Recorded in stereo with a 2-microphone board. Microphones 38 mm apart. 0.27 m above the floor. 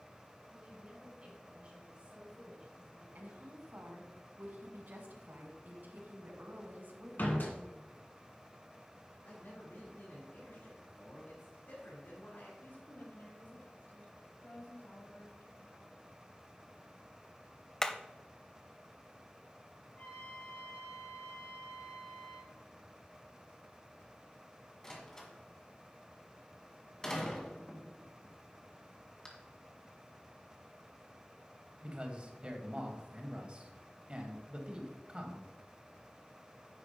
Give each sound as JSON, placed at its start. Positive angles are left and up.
{"t": 0.5, "sound": "a woman speaking", "side_deg": -35, "distance_m": 4.0}
{"t": 3.1, "sound": "a woman speaking", "side_deg": -60, "distance_m": 2.0}
{"t": 7.2, "sound": "a door slam", "side_deg": 60, "distance_m": 2.0}
{"t": 9.2, "sound": "a man speaking", "side_deg": 70, "distance_m": 4.0}
{"t": 12.6, "sound": "a woman speaking", "side_deg": 70, "distance_m": 3.5}
{"t": 17.8, "sound": "hammering", "side_deg": 15, "distance_m": 0.6}
{"t": 19.9, "sound": "a trumpet", "side_deg": 60, "distance_m": 4.5}
{"t": 24.8, "sound": "a door slam", "side_deg": 20, "distance_m": 1.9}
{"t": 31.8, "sound": "a man speaking", "side_deg": -30, "distance_m": 1.5}